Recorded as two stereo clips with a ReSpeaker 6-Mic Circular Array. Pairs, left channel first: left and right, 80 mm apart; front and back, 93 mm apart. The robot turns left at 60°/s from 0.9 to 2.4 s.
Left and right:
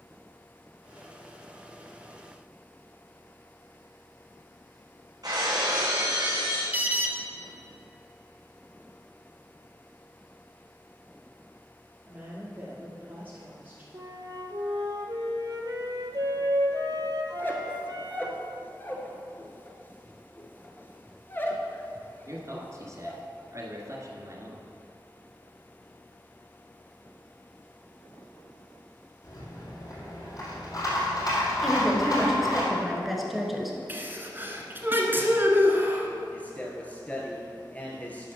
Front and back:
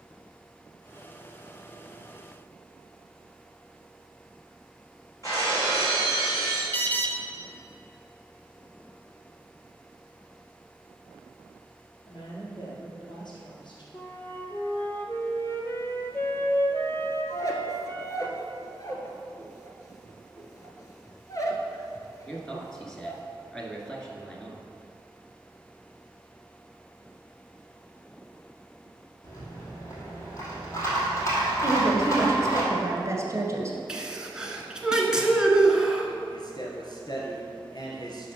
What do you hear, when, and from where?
5.2 s breaking glass: 50° right, 2.5 m
6.7 s an alarm: 40° right, 0.8 m
12.1 s a woman speaking: 25° right, 3 m
13.9 s a flute: 60° right, 0.8 m
17.3 s a squeak: 35° left, 1.0 m
22.3 s a man speaking: 80° right, 1.4 m
29.2 s a rattle: 55° left, 2.5 m
31.6 s a woman speaking: straight behind, 1.4 m
33.9 s a sneeze: 110° right, 1.1 m
36.3 s a man speaking: 20° left, 1.9 m